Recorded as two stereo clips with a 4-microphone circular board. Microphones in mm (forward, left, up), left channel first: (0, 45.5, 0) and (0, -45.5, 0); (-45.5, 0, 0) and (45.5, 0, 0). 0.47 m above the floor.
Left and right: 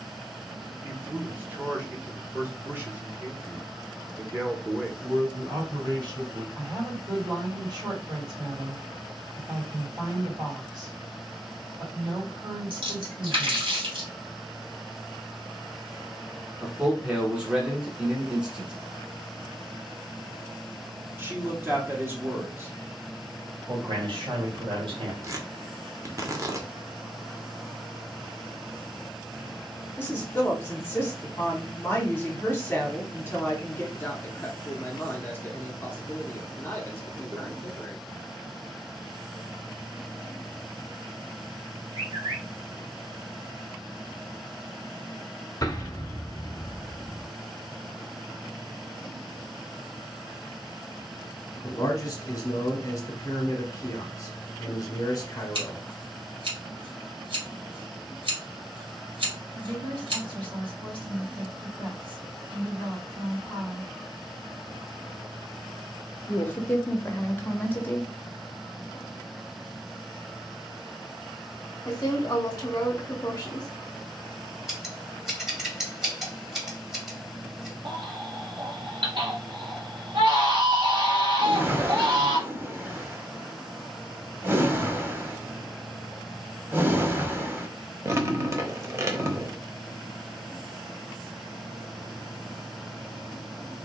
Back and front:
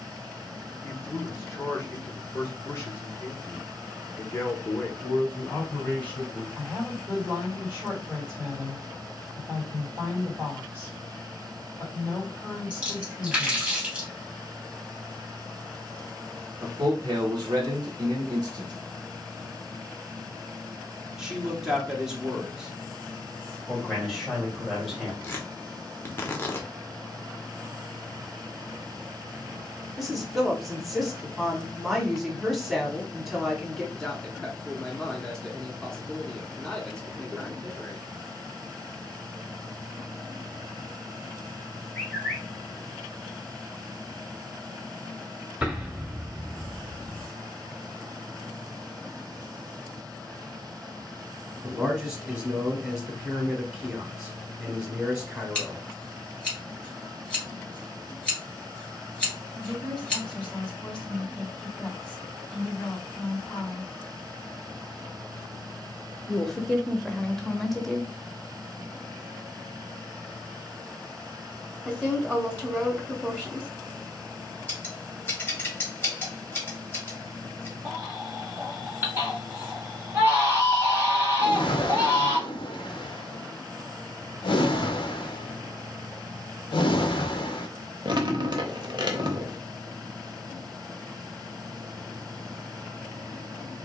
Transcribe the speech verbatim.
He threw his charge into the first bushes he came to and galloped away. Where the operation would... I have a good line in short, writes Madam, if I can find the box. But no currency printing. A full pail was reddened in an instant. She looked up at his words. Old Grandis shyly put out his hand. Missus Phillips insists upon my using her saddle until I can get... Doubt that crept through my mind as to any possibility of connivance between her and Pickering. The largest is known as the Pyramid of Cheops and is nearest Cairo. Vigorous exercise forced him to take the guts and develop strong power. You will forgive me for having tormented you? Assumed almost heroic proportions.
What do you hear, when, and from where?
0.8 s a man speaking: 145° right, 0.9 m
5.0 s a man speaking: 115° right, 3 m
6.5 s a woman speaking: 65° right, 2.0 m
12.7 s a splash: 80° right, 1.9 m
16.6 s a man speaking: 15° right, 1.6 m
21.2 s a woman speaking: 75° right, 1.1 m
23.7 s a man speaking: 90° right, 2 m
25.2 s tearing paper: 125° right, 0.8 m
30.0 s a woman speaking: 85° left, 1.3 m
33.9 s a man speaking: 115° left, 1.3 m
37.3 s a microwave: 105° right, 1.4 m
42.0 s a bird: 80° right, 2.5 m
45.6 s an explosion: 65° left, 0.9 m
51.6 s a man speaking: 80° left, 1.1 m
55.5 s scissors: 105° right, 1.8 m
59.5 s a woman speaking: 105° right, 3 m
66.3 s a woman speaking: 100° left, 0.7 m
71.8 s a woman speaking: 75° left, 1.0 m
74.7 s scissors: 175° right, 1.2 m
77.8 s a baby crying: 65° right, 1.3 m
81.4 s a whoosh: 155° right, 0.7 m
88.0 s dripping: 30° right, 0.7 m